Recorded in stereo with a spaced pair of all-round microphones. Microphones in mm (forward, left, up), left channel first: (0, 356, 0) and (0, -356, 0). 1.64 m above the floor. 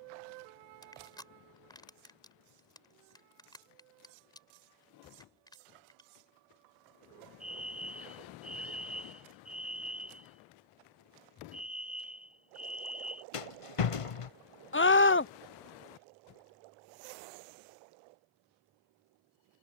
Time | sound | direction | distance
0.8 | crushing | 5° left (ahead or behind) | ?
7.4 | a fire alarm | 10° right (ahead or behind) | ?
13.3 | a rattle | 50° left (ahead or behind) | ?
14.7 | a scream | 20° left (ahead or behind) | ?